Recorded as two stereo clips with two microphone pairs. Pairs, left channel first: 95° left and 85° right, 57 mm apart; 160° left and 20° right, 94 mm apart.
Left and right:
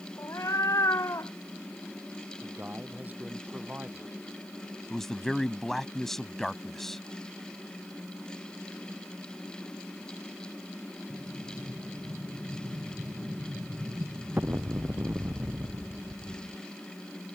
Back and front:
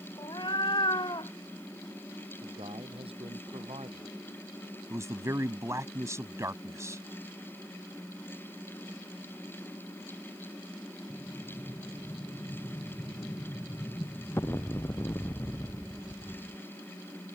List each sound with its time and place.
0.2 s a cat meowing: 125° left
2.4 s a man speaking: 20° right
4.9 s a man speaking: 15° left
11.1 s an explosion: 140° right